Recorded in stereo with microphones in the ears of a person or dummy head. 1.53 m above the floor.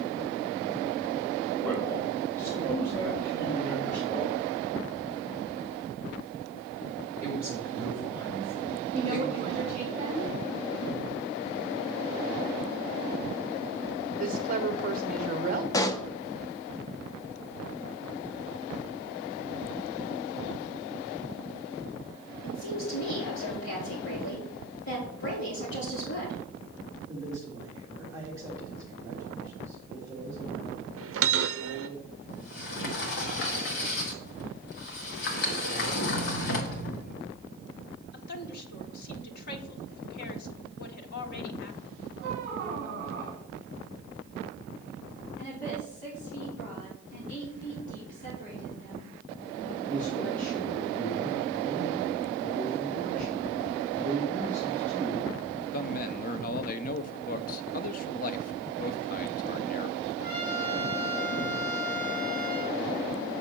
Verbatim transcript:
But suppose that human members all. It was a beautiful honeymoon. You know what you undertake then? This clever person is your relative. It seems to me, observed Patsy gravely, that brandies are just as good. In the midst of my anger, I accepted his congratulations. If there was no A thunderstorm seemed a trifle in comparison with what had already happened. An abyss six feet broad and eight feet deep separated them. Inspiration. Some men learn all they know from books, others from life. Both kinds are near.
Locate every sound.
1.6 s a man speaking: 15° left (ahead or behind), 5.5 m
7.2 s a woman speaking: 20° left (ahead or behind), 6 m
8.9 s a woman speaking: 30° right (ahead or behind), 2.5 m
14.2 s a woman speaking: 40° right (ahead or behind), 1.1 m
15.7 s a pop: 20° left (ahead or behind), 0.5 m
22.4 s a woman speaking: 65° left (ahead or behind), 4.5 m
27.1 s a man speaking: 15° right (ahead or behind), 2.5 m
31.0 s a bell: 65° right (ahead or behind), 0.6 m
32.3 s a sliding door: 60° left (ahead or behind), 1.6 m
38.1 s a woman speaking: 60° left (ahead or behind), 1.7 m
42.2 s a squeak: 45° right (ahead or behind), 1.9 m
45.4 s a woman speaking: 45° left (ahead or behind), 4 m
49.9 s a man speaking: 10° left (ahead or behind), 2.5 m
55.7 s a man speaking: 50° left (ahead or behind), 0.7 m
60.2 s a trumpet: 55° left (ahead or behind), 4 m